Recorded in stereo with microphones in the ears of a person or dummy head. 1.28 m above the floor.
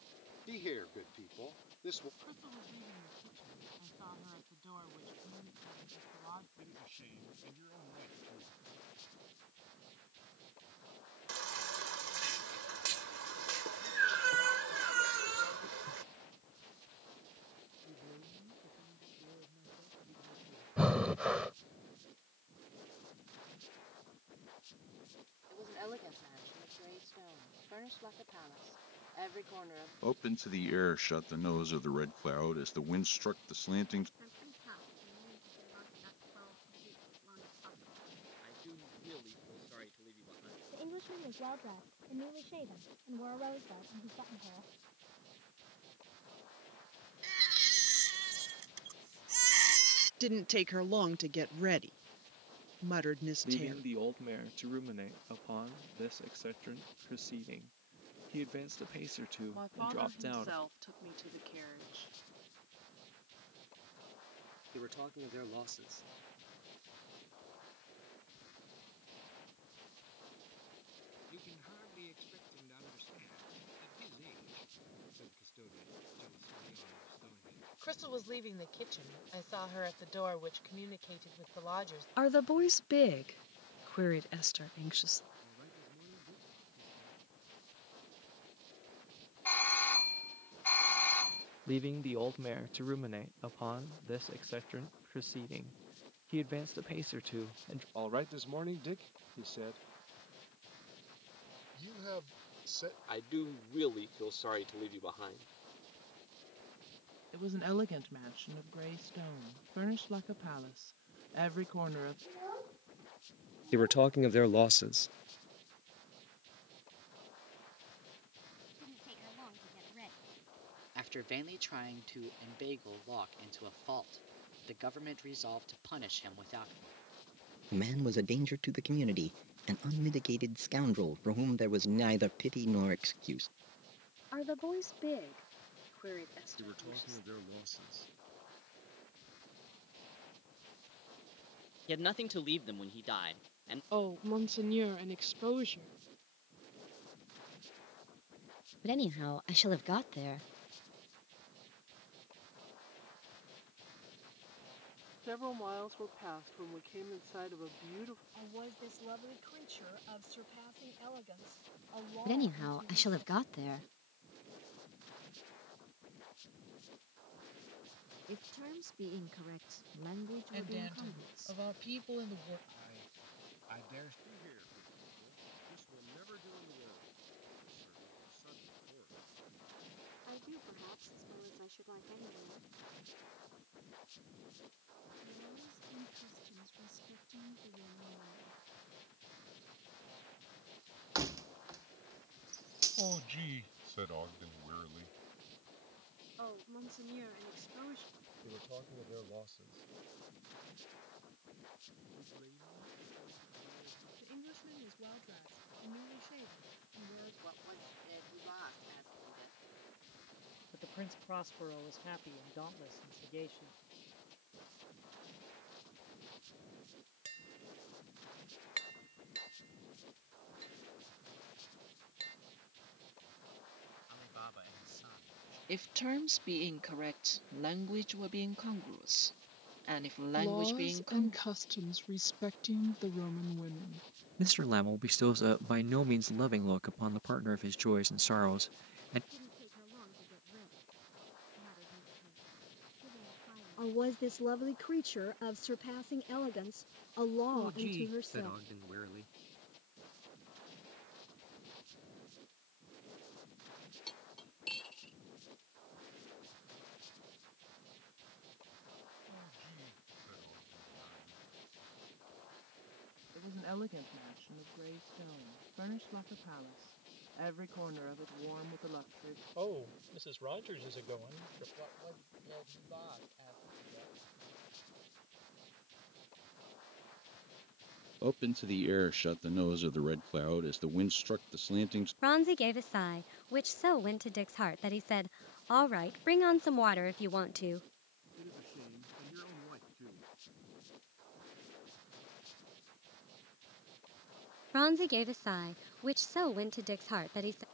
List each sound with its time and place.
0.5 s a man speaking: 35° left (ahead or behind)
2.2 s a woman speaking: 25° right (ahead or behind)
6.6 s a man speaking: 45° right (ahead or behind)
11.3 s a baby crying: 70° right (ahead or behind)
17.9 s a man speaking: 55° right (ahead or behind)
20.8 s breathing: 5° right (ahead or behind)
25.5 s a woman speaking: 20° right (ahead or behind)
30.0 s a man speaking: 65° left (ahead or behind)
34.2 s a woman speaking: 15° right (ahead or behind)
38.4 s a man speaking: centre (ahead or behind)
40.7 s a woman speaking: 30° right (ahead or behind)
47.2 s a baby crying: 65° right (ahead or behind)
50.2 s a woman speaking: 45° right (ahead or behind)
53.4 s a man speaking: 45° right (ahead or behind)
59.5 s a woman speaking: 85° right
64.7 s a man speaking: 60° right (ahead or behind)
71.3 s a man speaking: 10° left (ahead or behind)
77.8 s a woman speaking: 20° left (ahead or behind)
82.2 s a woman speaking: 70° left (ahead or behind)
85.4 s a man speaking: 70° right (ahead or behind)
89.5 s a doorbell: 15° left (ahead or behind)
91.7 s a man speaking: 5° right (ahead or behind)
98.0 s a man speaking: 25° right (ahead or behind)
101.8 s a man speaking: 25° right (ahead or behind)
103.1 s a man speaking: 25° left (ahead or behind)
107.3 s a woman speaking: 60° right (ahead or behind)
112.2 s a child speaking: 25° right (ahead or behind)
113.7 s a man speaking: 40° left (ahead or behind)
118.8 s a woman speaking: 10° right (ahead or behind)
121.0 s a man speaking: 55° right (ahead or behind)
127.7 s a man speaking: 45° right (ahead or behind)
134.3 s a woman speaking: 15° left (ahead or behind)
136.6 s a man speaking: 90° right
141.9 s a man speaking: 35° left (ahead or behind)
143.9 s a woman speaking: 35° right (ahead or behind)
148.8 s a woman speaking: 35° left (ahead or behind)
155.3 s a woman speaking: 10° right (ahead or behind)
158.3 s a woman speaking: 35° right (ahead or behind)
162.2 s a woman speaking: 70° left (ahead or behind)
168.3 s a woman speaking: 70° right (ahead or behind)
170.5 s a woman speaking: 55° right (ahead or behind)
172.7 s a man speaking: 40° right (ahead or behind)
174.2 s a man speaking: 60° right (ahead or behind)
180.3 s a woman speaking: 85° right
185.2 s a woman speaking: 75° right (ahead or behind)
191.2 s keys jangling: 20° right (ahead or behind)
193.0 s a man speaking: 35° right (ahead or behind)
196.4 s a woman speaking: 60° right (ahead or behind)
198.4 s a man speaking: 25° right (ahead or behind)
202.1 s a man speaking: 65° right (ahead or behind)
204.2 s a woman speaking: 80° right
207.4 s a woman speaking: 85° right
210.7 s a man speaking: 50° left (ahead or behind)
217.2 s tapping: 35° right (ahead or behind)
224.1 s a man speaking: 65° right (ahead or behind)
225.7 s a woman speaking: 45° right (ahead or behind)
230.4 s a woman speaking: 20° left (ahead or behind)
234.4 s a man speaking: 55° right (ahead or behind)
239.3 s a woman speaking: 15° right (ahead or behind)
243.8 s a woman speaking: 45° left (ahead or behind)
247.5 s a man speaking: 45° right (ahead or behind)
254.1 s cutlery clinking: 5° left (ahead or behind)
259.3 s a man speaking: 85° right
263.4 s a woman speaking: 70° right (ahead or behind)
269.6 s a man speaking: 35° right (ahead or behind)
271.8 s a woman speaking: 35° right (ahead or behind)
278.2 s a man speaking: 30° right (ahead or behind)
282.2 s a woman speaking: 55° left (ahead or behind)
288.4 s a man speaking: 70° right (ahead or behind)
294.7 s a woman speaking: 15° right (ahead or behind)